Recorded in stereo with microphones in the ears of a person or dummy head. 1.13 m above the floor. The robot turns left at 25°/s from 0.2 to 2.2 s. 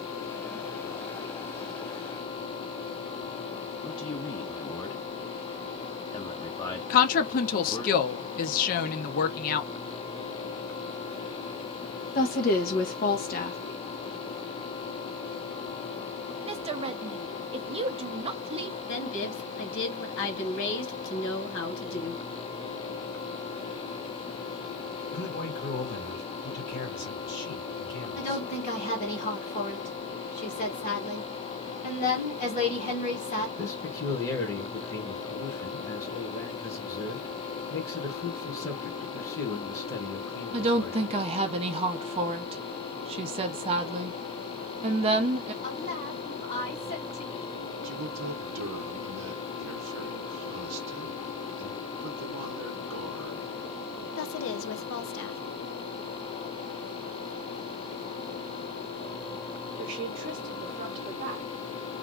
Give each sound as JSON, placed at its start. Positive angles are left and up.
{"t": 3.8, "sound": "a man speaking", "side_deg": 20, "distance_m": 0.5}
{"t": 6.9, "sound": "a woman speaking", "side_deg": 40, "distance_m": 0.5}
{"t": 12.2, "sound": "a woman speaking", "side_deg": 40, "distance_m": 0.8}
{"t": 16.4, "sound": "a woman speaking", "side_deg": -25, "distance_m": 0.6}
{"t": 18.9, "sound": "a woman speaking", "side_deg": 55, "distance_m": 1.5}
{"t": 25.1, "sound": "a man speaking", "side_deg": 55, "distance_m": 1.4}
{"t": 28.1, "sound": "a woman speaking", "side_deg": 40, "distance_m": 1.3}
{"t": 33.6, "sound": "a man speaking", "side_deg": 15, "distance_m": 0.8}
{"t": 40.5, "sound": "a woman speaking", "side_deg": -25, "distance_m": 0.5}
{"t": 45.6, "sound": "a woman speaking", "side_deg": 50, "distance_m": 1.5}
{"t": 47.8, "sound": "a man speaking", "side_deg": -60, "distance_m": 0.6}
{"t": 54.2, "sound": "a woman speaking", "side_deg": 60, "distance_m": 0.6}
{"t": 59.8, "sound": "a woman speaking", "side_deg": -30, "distance_m": 1.0}